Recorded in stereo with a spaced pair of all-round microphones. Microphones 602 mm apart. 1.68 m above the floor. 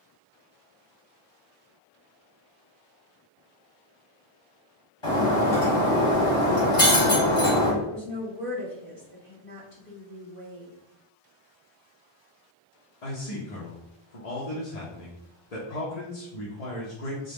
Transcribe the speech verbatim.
There's no word of his that had not to be reweighed. I see, Colonel, from all that is happening, that Providence requires great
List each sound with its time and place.
5.0 s breaking glass: 55° left (ahead or behind), 2.0 m
7.8 s a woman speaking: 60° left (ahead or behind), 1.8 m
13.0 s a man speaking: 80° left, 0.9 m